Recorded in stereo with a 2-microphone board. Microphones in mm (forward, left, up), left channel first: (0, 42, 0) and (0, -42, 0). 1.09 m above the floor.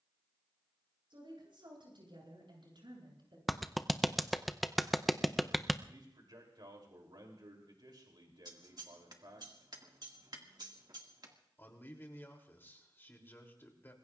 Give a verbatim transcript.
So they consulted together and determined that These projectiles were rendered additionally deadly upon impact. On leaving the office, she judged it best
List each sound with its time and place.
1.1 s a woman speaking: 70° right (ahead or behind), 9.5 m; by 3.4 s 65° right (ahead or behind), 8 m
3.5 s a clap: centre (ahead or behind), 0.6 m
5.9 s a man speaking: 60° right (ahead or behind), 3 m
8.4 s scissors: 55° right (ahead or behind), 1.9 m
11.6 s a man speaking: 25° left (ahead or behind), 3 m